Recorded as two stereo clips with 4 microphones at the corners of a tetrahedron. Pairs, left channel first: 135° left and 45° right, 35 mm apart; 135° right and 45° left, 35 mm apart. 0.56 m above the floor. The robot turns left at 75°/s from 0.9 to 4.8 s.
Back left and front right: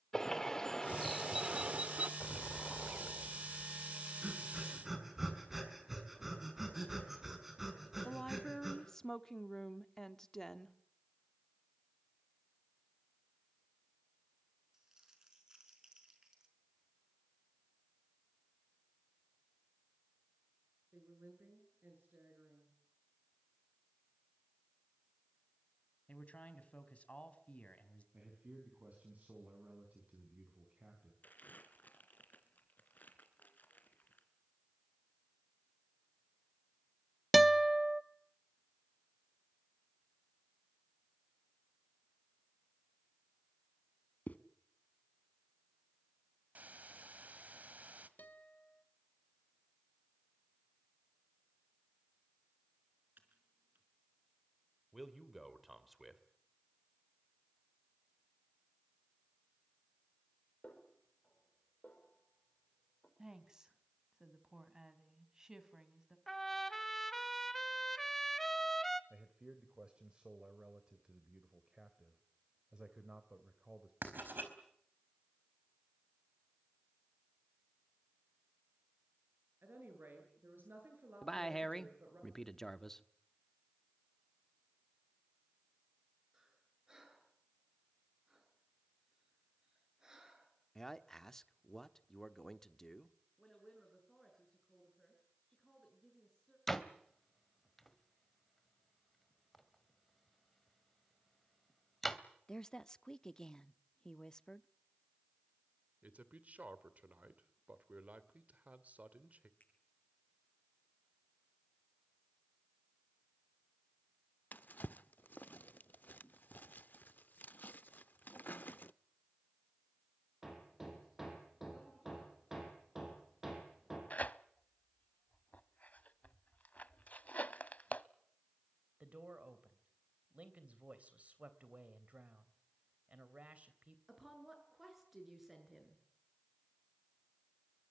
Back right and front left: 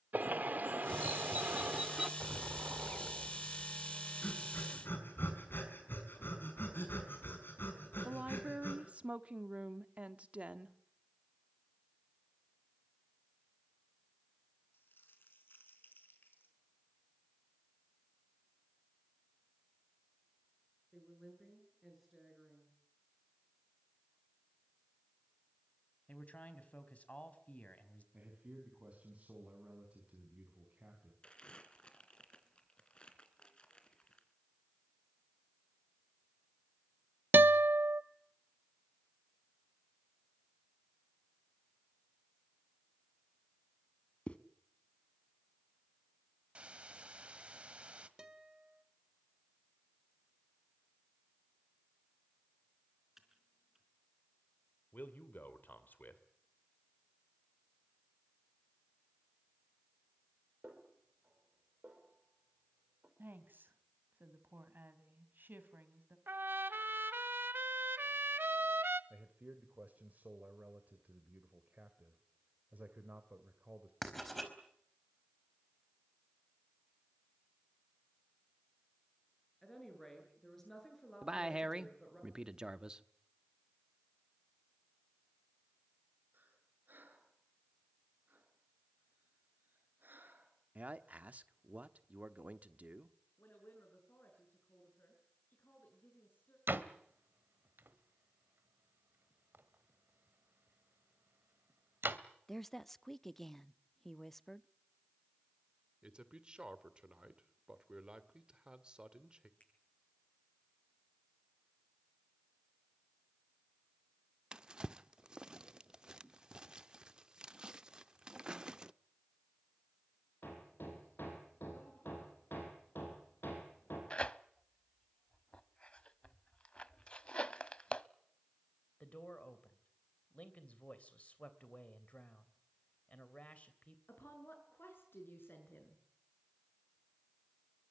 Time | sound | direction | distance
0.1 | a bird | 60° left | 1.9 m
2.2 | an explosion | 110° left | 2 m
4.2 | breathing | 85° right | 5.5 m
8.0 | a woman speaking | 65° left | 1.5 m
14.7 | crumpling | 120° right | 4.5 m
20.9 | a woman speaking | 45° right | 9.5 m
26.1 | a man speaking | straight behind | 3.5 m
28.1 | a man speaking | 10° right | 5 m
31.2 | crumpling | 165° left | 3 m
37.3 | a guitar | 40° left | 0.7 m
44.3 | a zipper | 170° left | 1.4 m
46.5 | a hiss | 10° right | 1.4 m
48.2 | a guitar | 115° left | 3 m
53.2 | typing on a keyboard | 35° right | 4 m
54.9 | a man speaking | 135° right | 2.5 m
60.6 | a snare drum | 85° left | 5.5 m
63.2 | a woman speaking | 25° left | 3 m
66.3 | a trumpet | 50° left | 1.2 m
69.1 | a man speaking | 10° left | 2 m
74.0 | writing | 50° right | 4.5 m
79.6 | a woman speaking | 55° right | 9 m
81.2 | a man speaking | 70° left | 1.2 m
86.3 | breathing | 25° left | 5 m
90.8 | a man speaking | 60° left | 1.2 m
93.4 | a woman speaking | 135° right | 6.5 m
96.7 | a door slam | 50° left | 1.9 m
102.5 | a woman speaking | 165° left | 0.6 m
106.0 | a man speaking | 15° right | 1.9 m
109.6 | a finger snap | 175° left | 8 m
114.5 | a drawer | 110° left | 0.6 m
120.4 | hammering | 125° right | 7.5 m
124.1 | tearing paper | 170° left | 0.8 m
129.0 | a man speaking | 90° right | 3 m
134.1 | a woman speaking | 130° right | 7.5 m